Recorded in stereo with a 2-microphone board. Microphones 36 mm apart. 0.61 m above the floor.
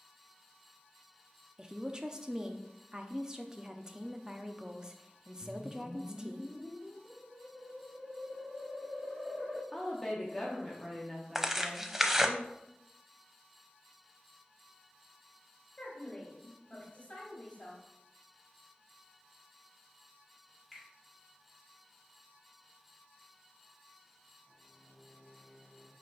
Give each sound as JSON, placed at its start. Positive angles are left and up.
{"t": 1.6, "sound": "a woman speaking", "side_deg": -20, "distance_m": 0.5}
{"t": 5.4, "sound": "a whoosh", "side_deg": -5, "distance_m": 0.9}
{"t": 9.7, "sound": "a woman speaking", "side_deg": 0, "distance_m": 1.0}
{"t": 11.3, "sound": "tearing paper", "side_deg": -10, "distance_m": 0.5}
{"t": 15.8, "sound": "a woman speaking", "side_deg": 30, "distance_m": 2.0}
{"t": 20.7, "sound": "a finger snap", "side_deg": -5, "distance_m": 2.5}
{"t": 24.5, "sound": "a microwave", "side_deg": 10, "distance_m": 2.5}